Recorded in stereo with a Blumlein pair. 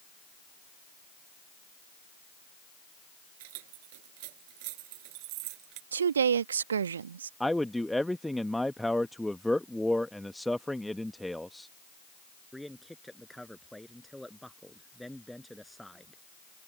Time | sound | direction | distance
3.4 | keys jangling | 50° right | ?
5.9 | a woman speaking | 65° right | ?
7.4 | a man speaking | straight ahead | ?
12.5 | a man speaking | straight ahead | ?